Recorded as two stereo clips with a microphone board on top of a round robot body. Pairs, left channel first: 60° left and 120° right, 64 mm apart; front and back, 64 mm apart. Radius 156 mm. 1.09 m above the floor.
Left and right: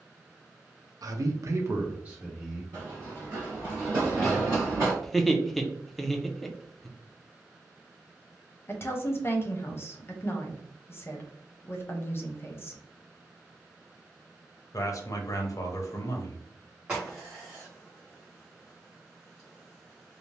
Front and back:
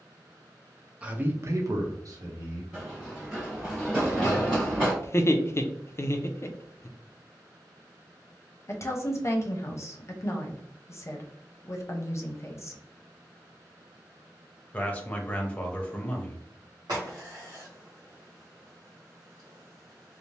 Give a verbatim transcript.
"I need paper," said he. "At Tellson's banking house at nine," he said, with amusing face. "To ask my grandfather for money."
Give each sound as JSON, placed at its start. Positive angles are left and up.
{"t": 1.0, "sound": "a man speaking", "azimuth_deg": -110, "distance_m": 0.8}
{"t": 2.7, "sound": "running footsteps", "azimuth_deg": -95, "distance_m": 1.7}
{"t": 5.0, "sound": "laughter", "azimuth_deg": -25, "distance_m": 0.6}
{"t": 8.7, "sound": "a woman speaking", "azimuth_deg": 20, "distance_m": 0.8}
{"t": 14.7, "sound": "a man speaking", "azimuth_deg": 65, "distance_m": 0.8}
{"t": 16.9, "sound": "a crack", "azimuth_deg": 170, "distance_m": 0.8}